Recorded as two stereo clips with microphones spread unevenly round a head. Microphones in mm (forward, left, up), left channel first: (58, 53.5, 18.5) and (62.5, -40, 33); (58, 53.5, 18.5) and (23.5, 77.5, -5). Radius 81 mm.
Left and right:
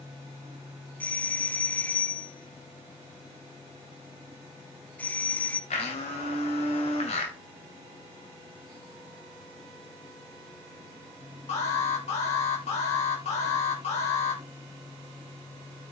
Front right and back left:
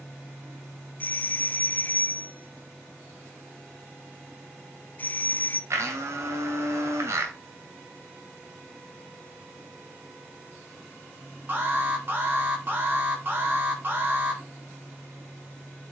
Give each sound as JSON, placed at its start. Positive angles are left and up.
{"t": 1.0, "sound": "a doorbell", "azimuth_deg": 35, "distance_m": 0.9}
{"t": 5.7, "sound": "a blender", "azimuth_deg": 140, "distance_m": 2.0}
{"t": 11.5, "sound": "an alarm", "azimuth_deg": 115, "distance_m": 3.5}